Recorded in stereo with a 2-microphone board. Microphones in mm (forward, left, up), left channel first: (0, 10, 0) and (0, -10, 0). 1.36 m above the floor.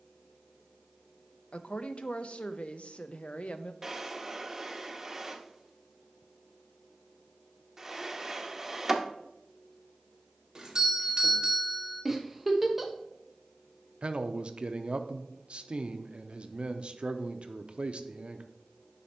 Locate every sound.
1.5 s a woman speaking: 70° left (ahead or behind), 0.5 m
3.8 s a drawer: 20° right (ahead or behind), 0.7 m
10.6 s a doorbell: 30° right (ahead or behind), 1.4 m
12.1 s a giggle: 10° right (ahead or behind), 0.8 m
14.0 s a man speaking: 55° right (ahead or behind), 0.6 m